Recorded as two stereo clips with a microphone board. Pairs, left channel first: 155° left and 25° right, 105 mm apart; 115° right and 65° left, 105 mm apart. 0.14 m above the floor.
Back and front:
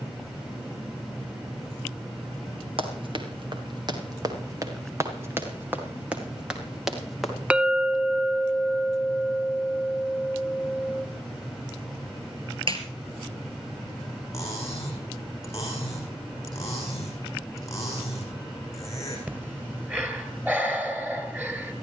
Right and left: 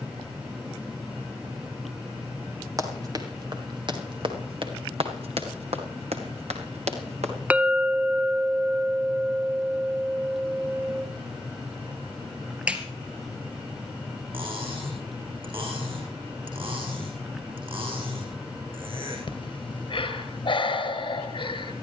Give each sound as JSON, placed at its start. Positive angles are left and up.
{"t": 2.8, "sound": "running footsteps", "azimuth_deg": 10, "distance_m": 3.0}
{"t": 7.5, "sound": "a clink", "azimuth_deg": 30, "distance_m": 0.6}
{"t": 12.7, "sound": "a clap", "azimuth_deg": -10, "distance_m": 3.0}
{"t": 14.3, "sound": "cutlery clinking", "azimuth_deg": 100, "distance_m": 6.0}
{"t": 19.3, "sound": "breathing", "azimuth_deg": -90, "distance_m": 2.0}